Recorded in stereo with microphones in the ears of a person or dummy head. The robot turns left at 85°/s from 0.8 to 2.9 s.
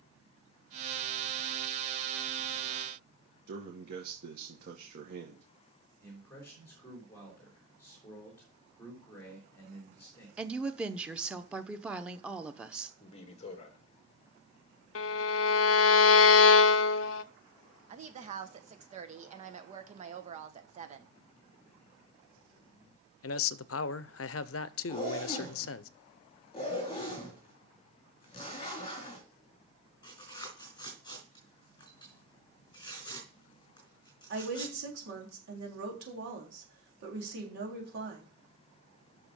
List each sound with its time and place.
3.5 s a man speaking: 55° right (ahead or behind), 1.4 m
6.0 s a man speaking: 10° left (ahead or behind), 3.5 m
10.4 s a woman speaking: 5° right (ahead or behind), 0.9 m
13.0 s a man speaking: 30° left (ahead or behind), 1.1 m
14.9 s a violin: 75° left (ahead or behind), 0.6 m
17.9 s a woman speaking: 40° right (ahead or behind), 0.9 m
23.2 s a man speaking: 70° left (ahead or behind), 0.6 m
24.9 s a zipper: 30° left (ahead or behind), 3 m
30.0 s tearing paper: 20° left (ahead or behind), 4.5 m
34.3 s a woman speaking: 65° right (ahead or behind), 3.5 m